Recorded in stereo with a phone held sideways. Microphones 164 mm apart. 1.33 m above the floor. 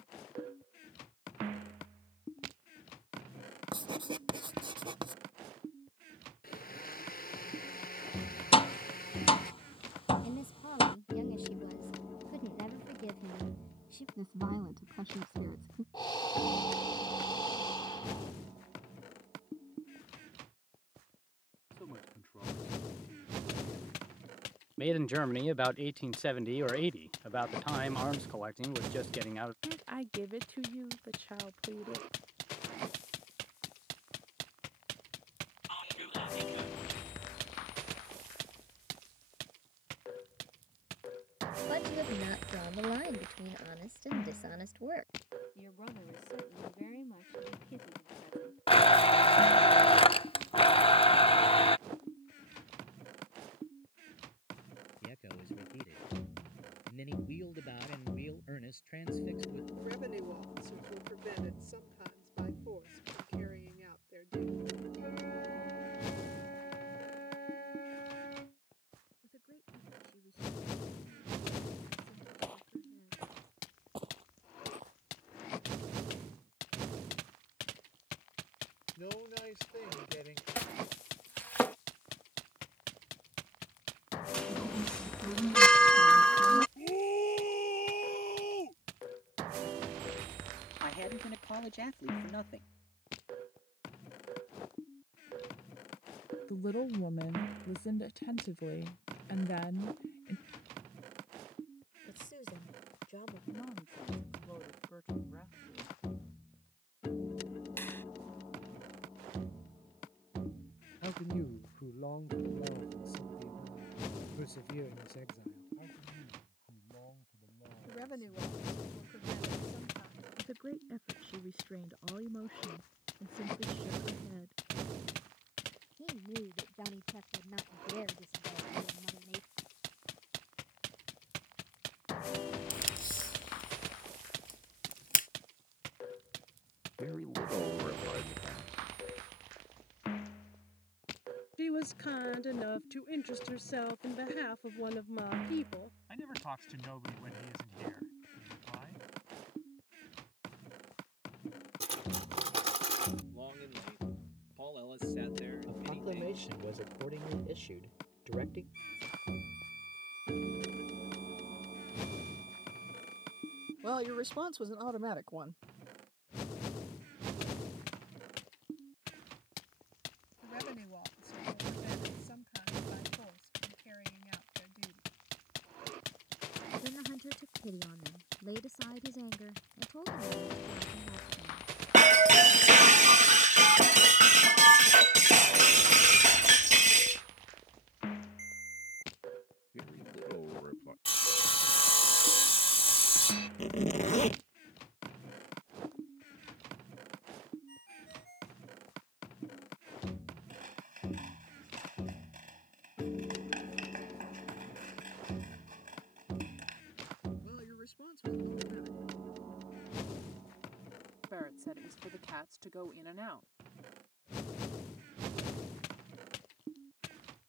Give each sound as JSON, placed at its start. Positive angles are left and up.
{"t": 3.7, "sound": "writing", "side_deg": -30}
{"t": 6.4, "sound": "a blender", "side_deg": 65}
{"t": 8.5, "sound": "tapping", "side_deg": 35}
{"t": 10.2, "sound": "a woman speaking", "side_deg": 55}
{"t": 14.2, "sound": "a woman speaking", "side_deg": -25}
{"t": 15.9, "sound": "breathing", "side_deg": 25}
{"t": 21.7, "sound": "a man speaking", "side_deg": 10}
{"t": 24.8, "sound": "a man speaking", "side_deg": 5}
{"t": 29.6, "sound": "a woman speaking", "side_deg": -10}
{"t": 35.7, "sound": "whispering", "side_deg": 40}
{"t": 41.7, "sound": "a woman speaking", "side_deg": -55}
{"t": 45.5, "sound": "a woman speaking", "side_deg": 45}
{"t": 48.7, "sound": "a blender", "side_deg": 35}
{"t": 55.0, "sound": "a man speaking", "side_deg": 60}
{"t": 59.8, "sound": "a woman speaking", "side_deg": -65}
{"t": 65.0, "sound": "a flute", "side_deg": 75}
{"t": 69.2, "sound": "a woman speaking", "side_deg": 85}
{"t": 72.4, "sound": "footsteps", "side_deg": 10}
{"t": 79.0, "sound": "a woman speaking", "side_deg": 70}
{"t": 80.5, "sound": "chopping", "side_deg": 10}
{"t": 84.3, "sound": "a chime", "side_deg": 5}
{"t": 86.8, "sound": "a scream", "side_deg": 70}
{"t": 90.8, "sound": "a man speaking", "side_deg": 70}
{"t": 96.5, "sound": "a woman speaking", "side_deg": 75}
{"t": 102.1, "sound": "a woman speaking", "side_deg": 55}
{"t": 103.5, "sound": "a woman speaking", "side_deg": 10}
{"t": 107.8, "sound": "a finger snap", "side_deg": 15}
{"t": 111.0, "sound": "a man speaking", "side_deg": 70}
{"t": 115.8, "sound": "a man speaking", "side_deg": 55}
{"t": 117.9, "sound": "a woman speaking", "side_deg": 25}
{"t": 120.4, "sound": "a woman speaking", "side_deg": -5}
{"t": 126.0, "sound": "a woman speaking", "side_deg": 15}
{"t": 132.7, "sound": "tape being pulled", "side_deg": 55}
{"t": 137.0, "sound": "a man speaking", "side_deg": 5}
{"t": 141.6, "sound": "a woman speaking", "side_deg": 80}
{"t": 146.1, "sound": "a man speaking", "side_deg": 5}
{"t": 151.8, "sound": "cutlery clinking", "side_deg": -40}
{"t": 153.3, "sound": "a man speaking", "side_deg": -65}
{"t": 155.7, "sound": "a man speaking", "side_deg": -50}
{"t": 158.7, "sound": "a violin", "side_deg": 75}
{"t": 163.8, "sound": "a woman speaking", "side_deg": -30}
{"t": 170.4, "sound": "a woman speaking", "side_deg": 70}
{"t": 176.8, "sound": "a woman speaking", "side_deg": 20}
{"t": 181.9, "sound": "breaking glass", "side_deg": -50}
{"t": 188.4, "sound": "a ringtone", "side_deg": 40}
{"t": 189.7, "sound": "a man speaking", "side_deg": 65}
{"t": 191.1, "sound": "sawing", "side_deg": 35}
{"t": 193.6, "sound": "a zipper", "side_deg": 45}
{"t": 197.7, "sound": "a ringtone", "side_deg": 80}
{"t": 200.5, "sound": "scissors", "side_deg": -55}
{"t": 207.4, "sound": "a woman speaking", "side_deg": 65}
{"t": 211.3, "sound": "a woman speaking", "side_deg": -20}